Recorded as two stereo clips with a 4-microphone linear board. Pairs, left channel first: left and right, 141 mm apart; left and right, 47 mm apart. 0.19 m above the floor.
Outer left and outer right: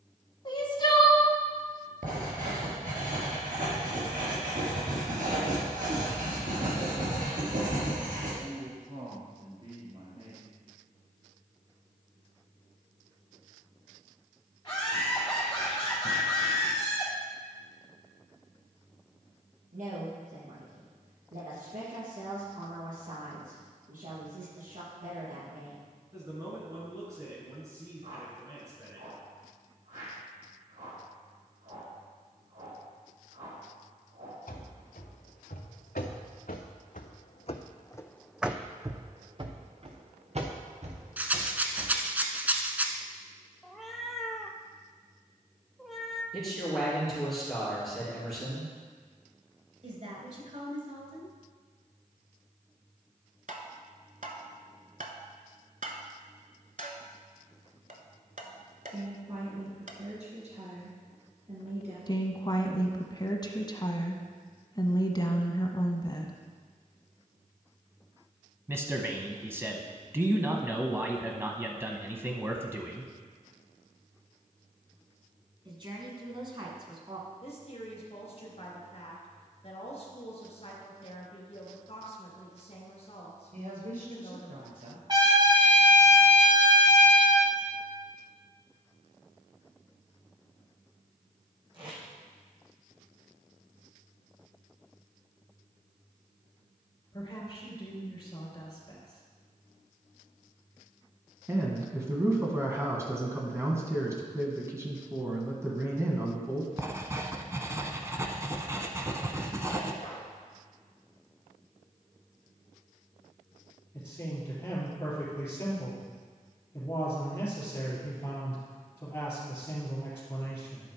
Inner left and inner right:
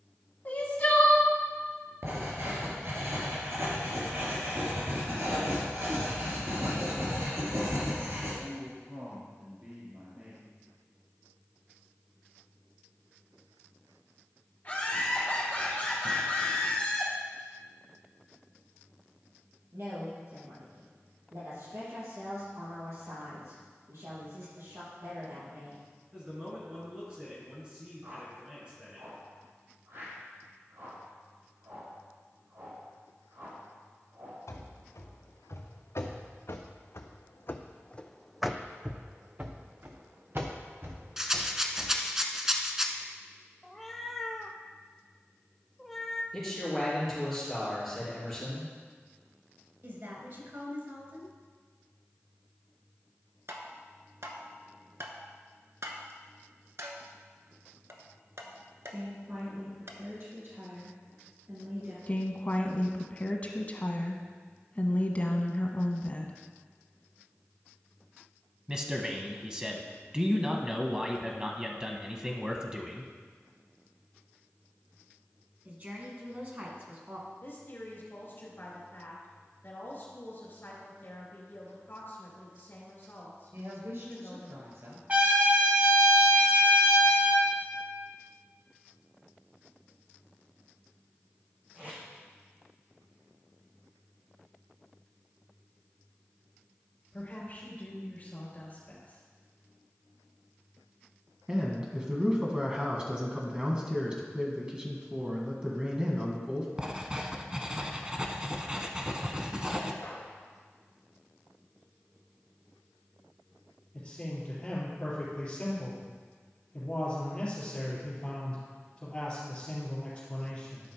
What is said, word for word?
Please stop. Then you'll come and be my mate. No, said Monkey. Let us stretch ourselves on our sides. We shall resist the shock better that way. Because the moment one looks at it, one sees at a glance that it... Hitch your wagon to a star, said Emerson. Is that what you call Miss Alden? Being quietly prepared to retire and lay down. Being quietly prepared to retire and lay down in her own bed. Mister Vane, he said, do you not know why you have not yet done anything worth doing? His journey through those heights was awkward. This theory is bolstered by the fact that all schools of psychotherapy yield approximately the same results. He has reached her surprise, huh? Perhaps you do your sawdust best. And if the roof of our house doesn't come downstairs to play with the kitchen floor and let the rain in on the both... It seemed to him perfectly simple. It wasn't necessary, he found, to ask a single explanation.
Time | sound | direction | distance
0.5 | crying | 35° left (ahead or behind) | 1.7 m
2.0 | writing | 70° right (ahead or behind) | 3.5 m
8.4 | a man speaking | 35° right (ahead or behind) | 3.5 m
14.6 | laughter | 25° left (ahead or behind) | 3.5 m
16.1 | a microwave | 10° right (ahead or behind) | 1.0 m
19.7 | a woman speaking | 70° right (ahead or behind) | 4.5 m
26.1 | a man speaking | 25° right (ahead or behind) | 2.5 m
28.0 | a whoosh | 70° right (ahead or behind) | 4.5 m
34.5 | running footsteps | 85° left | 2.5 m
41.2 | a rattle | 10° right (ahead or behind) | 0.8 m
43.6 | a cat meowing | centre (ahead or behind) | 0.8 m
46.3 | a man speaking | centre (ahead or behind) | 4.5 m
49.8 | a woman speaking | 55° right (ahead or behind) | 2.5 m
53.5 | tapping | 65° right (ahead or behind) | 1.1 m
58.9 | a woman speaking | 50° right (ahead or behind) | 4 m
62.1 | a woman speaking | 30° left (ahead or behind) | 1.2 m
68.7 | a man speaking | 15° right (ahead or behind) | 1.0 m
75.7 | a woman speaking | 35° right (ahead or behind) | 2 m
77.4 | a woman speaking | 40° left (ahead or behind) | 3 m
83.5 | a woman speaking | 60° right (ahead or behind) | 3 m
85.1 | a trumpet | 30° right (ahead or behind) | 1.5 m
91.7 | tape being pulled | 35° right (ahead or behind) | 3.5 m
97.1 | a woman speaking | 30° left (ahead or behind) | 3.5 m
101.5 | a man speaking | 20° right (ahead or behind) | 1.7 m
106.8 | writing | 20° right (ahead or behind) | 0.8 m
110.0 | a gunshot | 60° left (ahead or behind) | 2 m
113.9 | a man speaking | 15° left (ahead or behind) | 4 m